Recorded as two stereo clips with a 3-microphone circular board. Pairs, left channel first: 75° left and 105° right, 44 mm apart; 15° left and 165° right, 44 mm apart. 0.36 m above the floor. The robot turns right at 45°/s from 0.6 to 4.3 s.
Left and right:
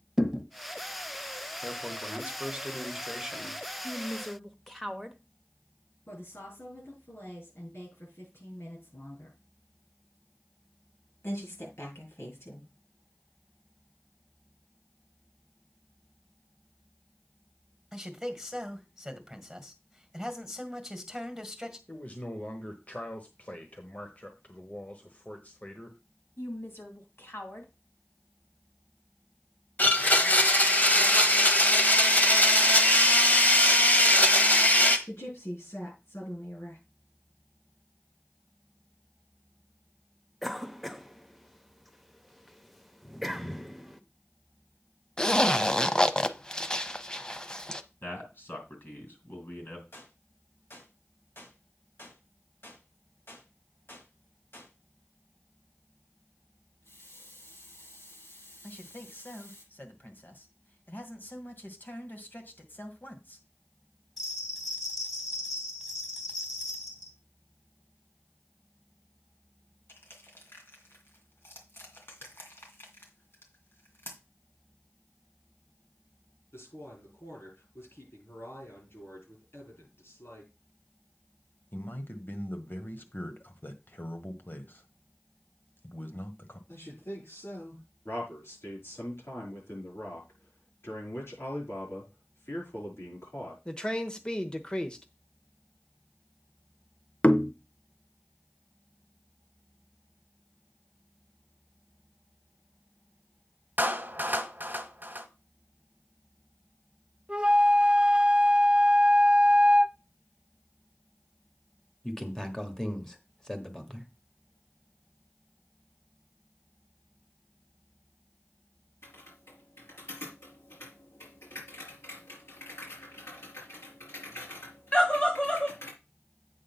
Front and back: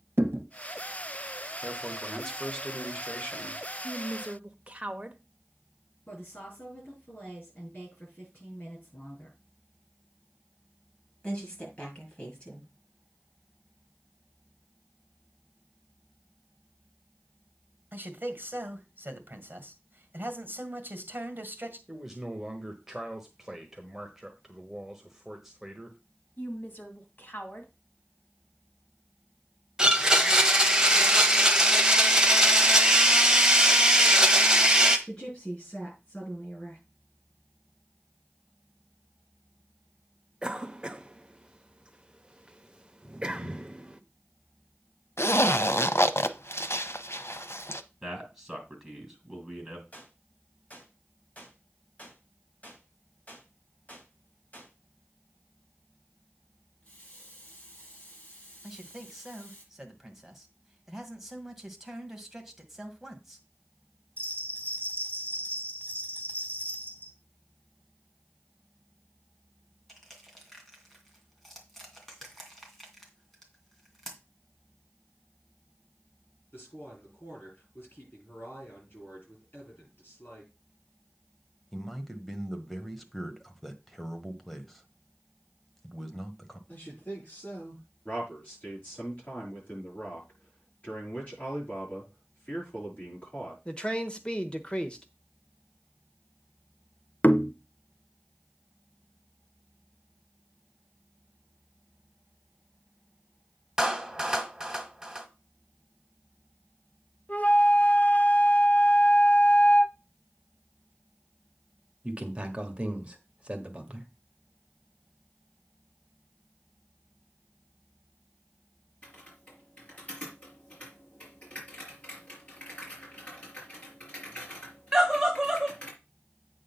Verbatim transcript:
Therefore, glance first at illustration. You miserable coward. Pour the sauce over the fillets and bake for fifteen minutes longer. Then she stepped back and faced him. I should think so, said the princess. It hasn't so much as turned or stretched. It was no longer child's play to march up to the walls of Fort Slater. You miserable coward. The gypsy sat suddenly erect. That, Socrates, will be enough. I should think so, said the princess. It hasn't so much as turned or stretched itself once. The squaw in the corner was keeping her eye on George with evident dislike. He might have been the very spirit of that terrible place. It was not the... Com- I should think so. Robert stayed some time within the rock, during which Ali Baba, fearful of being caught... The train's speed decreased. You can pack all things, said the butler.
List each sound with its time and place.
0.2 s a thud: 175° right, 1.3 m
1.6 s a man speaking: 95° right, 1.6 m; by 3.7 s straight ahead, 1.6 m
3.8 s a woman speaking: 140° left, 0.9 m; by 5.2 s 160° left, 0.9 m
6.1 s a woman speaking: 50° left, 6.5 m
11.2 s a woman speaking: 75° left, 6.5 m
17.9 s a man speaking: 175° left, 1.9 m
21.9 s a man speaking: 115° left, 1.3 m
26.4 s a woman speaking: 60° left, 2.5 m
29.8 s a blender: 120° left, 1.2 m
35.1 s a woman speaking: 80° left, 6 m
40.4 s a cough: 170° left, 0.9 m
45.2 s a zipper: 5° left, 0.6 m
48.0 s a man speaking: 110° left, 3 m
49.9 s a gunshot: 65° left, 2.5 m
56.8 s a running tap: 80° left, 7 m
58.6 s a man speaking: 115° left, 2.0 m
64.2 s a bell: 160° left, 2.5 m
69.9 s crushing: 100° left, 2.5 m
76.5 s a woman speaking: 55° left, 7 m
81.7 s a man speaking: 100° left, 1.5 m
86.7 s a man speaking: 65° left, 6 m
88.0 s a man speaking: 70° left, 6.5 m
93.7 s a man speaking: 35° left, 1.1 m
97.2 s knocking: 30° left, 0.6 m
103.8 s a clap: 95° right, 1.3 m
107.3 s a flute: 35° right, 0.6 m
112.0 s a man speaking: 150° left, 1.6 m
119.0 s typing on a keyboard: 75° left, 4.5 m
124.9 s a scream: 125° left, 1.5 m